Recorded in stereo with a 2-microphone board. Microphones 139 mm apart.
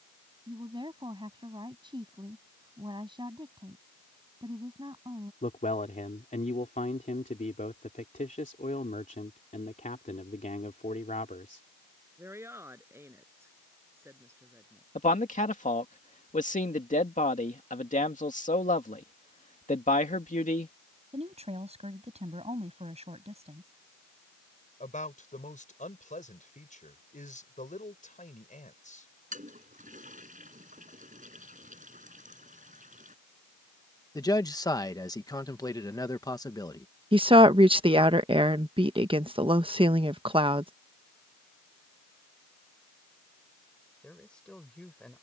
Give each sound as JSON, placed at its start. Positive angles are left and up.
{"t": 0.5, "sound": "a woman speaking", "side_deg": -35}
{"t": 5.4, "sound": "a man speaking", "side_deg": 75}
{"t": 12.2, "sound": "a woman speaking", "side_deg": -20}
{"t": 14.9, "sound": "a man speaking", "side_deg": 70}
{"t": 21.1, "sound": "a woman speaking", "side_deg": -50}
{"t": 24.8, "sound": "a man speaking", "side_deg": 75}
{"t": 29.3, "sound": "a toilet flushing", "side_deg": -80}
{"t": 34.1, "sound": "a man speaking", "side_deg": 30}
{"t": 37.1, "sound": "a woman speaking", "side_deg": -40}
{"t": 44.0, "sound": "a man speaking", "side_deg": 5}